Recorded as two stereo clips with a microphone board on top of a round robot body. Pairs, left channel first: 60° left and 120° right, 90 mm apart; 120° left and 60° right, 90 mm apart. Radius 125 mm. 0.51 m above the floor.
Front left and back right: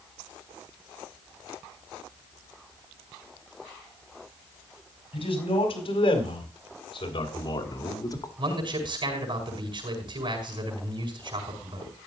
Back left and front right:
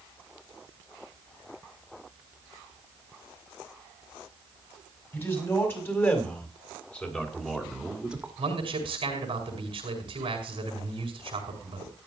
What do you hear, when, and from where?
5.1 s a man speaking: 55° left, 5.5 m; by 8.3 s 15° left, 2.5 m
8.4 s a man speaking: 90° right, 4.5 m